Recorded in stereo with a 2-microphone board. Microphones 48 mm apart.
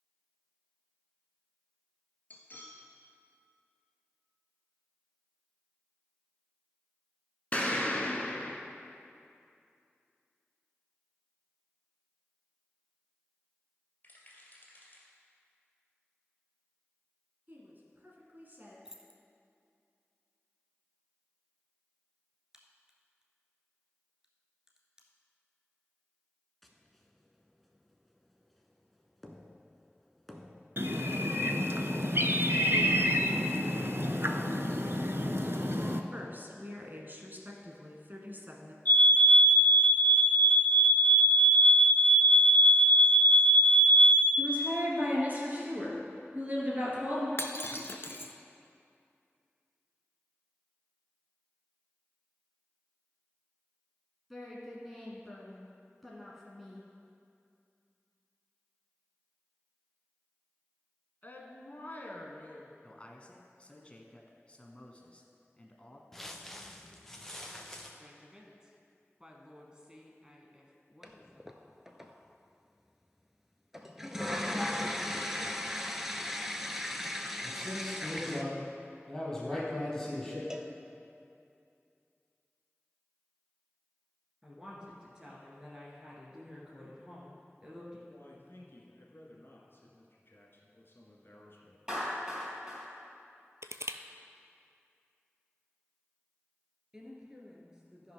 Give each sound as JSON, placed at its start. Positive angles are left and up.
{"t": 2.3, "sound": "cutlery clinking", "side_deg": 40, "distance_m": 1.7}
{"t": 7.5, "sound": "an explosion", "side_deg": 30, "distance_m": 1.1}
{"t": 14.0, "sound": "a rattle", "side_deg": 35, "distance_m": 2.5}
{"t": 17.5, "sound": "a woman speaking", "side_deg": -40, "distance_m": 1.9}
{"t": 18.9, "sound": "keys jangling", "side_deg": -10, "distance_m": 0.9}
{"t": 22.5, "sound": "a crack", "side_deg": -20, "distance_m": 1.3}
{"t": 26.6, "sound": "tapping", "side_deg": 0, "distance_m": 1.0}
{"t": 30.8, "sound": "a bird", "side_deg": -60, "distance_m": 0.6}
{"t": 36.1, "sound": "a woman speaking", "side_deg": -40, "distance_m": 1.3}
{"t": 38.9, "sound": "a fire alarm", "side_deg": 30, "distance_m": 2.5}
{"t": 44.4, "sound": "a woman speaking", "side_deg": -40, "distance_m": 3.0}
{"t": 47.4, "sound": "breaking glass", "side_deg": 60, "distance_m": 0.7}
{"t": 54.3, "sound": "a woman speaking", "side_deg": -5, "distance_m": 1.3}
{"t": 61.2, "sound": "a woman speaking", "side_deg": 40, "distance_m": 1.4}
{"t": 62.8, "sound": "a man speaking", "side_deg": 25, "distance_m": 1.1}
{"t": 66.1, "sound": "footsteps", "side_deg": 5, "distance_m": 0.8}
{"t": 68.0, "sound": "a woman speaking", "side_deg": -15, "distance_m": 1.3}
{"t": 71.0, "sound": "a toilet flushing", "side_deg": -5, "distance_m": 0.8}
{"t": 77.4, "sound": "a man speaking", "side_deg": 10, "distance_m": 4.0}
{"t": 80.5, "sound": "a cowbell", "side_deg": -10, "distance_m": 0.8}
{"t": 84.4, "sound": "a woman speaking", "side_deg": -20, "distance_m": 2.0}
{"t": 88.1, "sound": "a man speaking", "side_deg": 50, "distance_m": 1.9}
{"t": 91.9, "sound": "a clap", "side_deg": -20, "distance_m": 3.5}
{"t": 93.6, "sound": "crushing", "side_deg": -85, "distance_m": 0.5}
{"t": 96.9, "sound": "a woman speaking", "side_deg": -15, "distance_m": 2.0}